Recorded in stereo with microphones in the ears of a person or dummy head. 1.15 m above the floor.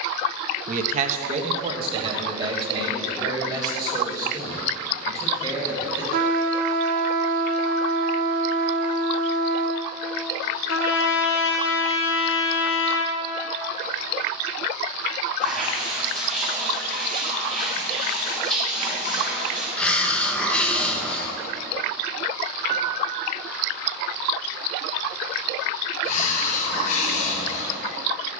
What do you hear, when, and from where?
0.7 s a man speaking: 50° right (ahead or behind), 0.8 m; by 6.0 s 20° right (ahead or behind), 4.5 m
6.1 s a trumpet: 50° right (ahead or behind), 1.2 m
10.7 s a trumpet: 65° left (ahead or behind), 1.0 m
15.4 s dripping: centre (ahead or behind), 3.5 m
19.8 s a hiss: 5° left (ahead or behind), 0.8 m
22.7 s a piano: 40° right (ahead or behind), 0.9 m
26.1 s a hiss: 40° left (ahead or behind), 1.4 m